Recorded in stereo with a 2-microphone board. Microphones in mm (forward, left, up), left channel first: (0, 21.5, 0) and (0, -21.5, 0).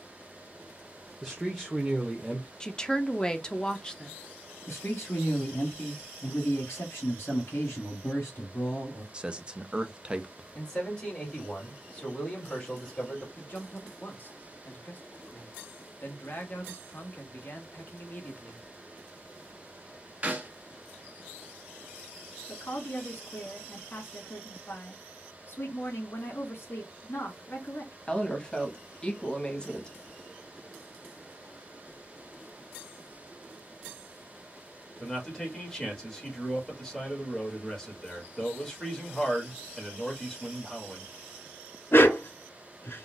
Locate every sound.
1.2 s a man speaking: 10° right (ahead or behind), 0.7 m
2.6 s a woman speaking: 15° left (ahead or behind), 0.6 m
4.7 s a man speaking: 65° left (ahead or behind), 2.5 m
9.1 s a man speaking: 25° right (ahead or behind), 0.5 m
10.5 s a man speaking: 30° left (ahead or behind), 2 m
13.4 s a man speaking: 40° left (ahead or behind), 1.0 m
20.2 s a snare drum: 35° right (ahead or behind), 1.5 m
22.5 s a woman speaking: 60° left (ahead or behind), 1.7 m
28.1 s a woman speaking: 20° left (ahead or behind), 1.0 m
35.0 s a man speaking: 15° left (ahead or behind), 1.5 m
41.9 s a dog barking: 60° left (ahead or behind), 0.7 m